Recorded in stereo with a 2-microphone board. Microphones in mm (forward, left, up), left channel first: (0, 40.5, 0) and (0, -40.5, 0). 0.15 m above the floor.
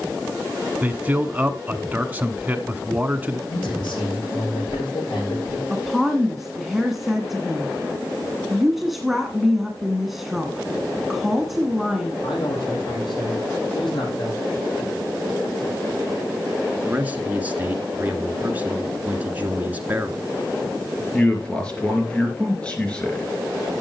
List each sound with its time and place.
0.8 s a man speaking: 20° right (ahead or behind), 1.1 m
3.5 s a man speaking: 80° left, 9 m
5.7 s a woman speaking: centre (ahead or behind), 1.5 m
12.2 s a man speaking: 80° left, 6.5 m
16.8 s a man speaking: 20° right (ahead or behind), 1.8 m
21.1 s a man speaking: 15° left (ahead or behind), 3 m